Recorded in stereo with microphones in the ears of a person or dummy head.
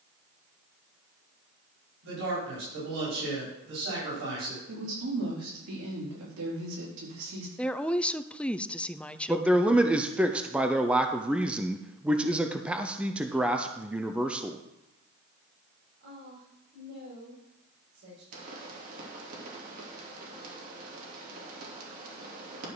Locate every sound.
2.0 s a man speaking: 80° right, 5.5 m
4.7 s a woman speaking: 90° right, 5 m
7.6 s a woman speaking: 5° left (ahead or behind), 0.5 m
9.3 s a man speaking: 5° right (ahead or behind), 0.7 m
16.0 s a woman speaking: 65° right (ahead or behind), 5.5 m
18.3 s a pop: 50° right (ahead or behind), 3.5 m